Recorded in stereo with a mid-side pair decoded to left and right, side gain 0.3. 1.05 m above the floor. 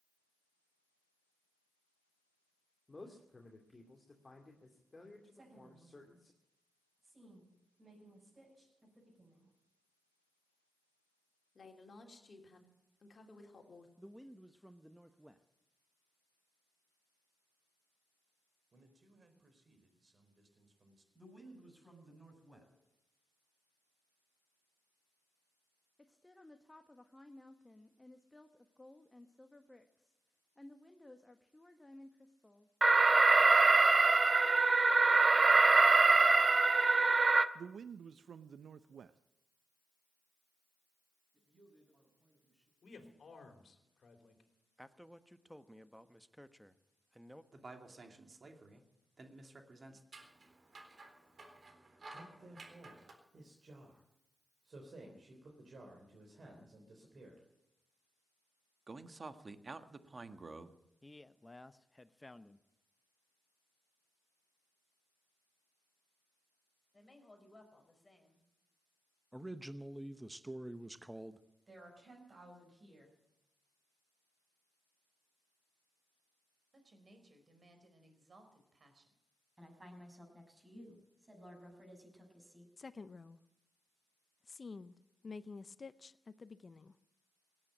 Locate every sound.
2.9 s a man speaking: 30° left, 2.5 m
5.3 s a woman speaking: 30° right, 6.5 m
11.6 s a woman speaking: 50° left, 3.5 m
14.0 s a man speaking: 5° right, 1.0 m
18.7 s a man speaking: 45° right, 4.5 m
21.1 s a man speaking: 10° right, 8 m
26.0 s a woman speaking: 15° left, 1.3 m
32.8 s an alarm: 40° right, 0.9 m
37.5 s a man speaking: 70° right, 0.5 m
41.3 s a man speaking: 35° right, 6.5 m
42.8 s a man speaking: 60° left, 3.5 m
44.8 s a man speaking: straight ahead, 1.2 m
47.5 s a man speaking: 50° right, 2.5 m
50.1 s scissors: 50° right, 4 m
52.1 s a man speaking: 60° right, 3.5 m
58.9 s a man speaking: 40° right, 1.4 m
61.0 s a man speaking: 20° left, 0.7 m
66.9 s a woman speaking: 20° left, 5.5 m
69.3 s a man speaking: 15° right, 0.9 m
71.7 s a woman speaking: 50° right, 5 m
76.7 s a woman speaking: 50° right, 4.5 m
79.6 s a woman speaking: 25° right, 6.5 m
82.8 s a woman speaking: 45° left, 0.6 m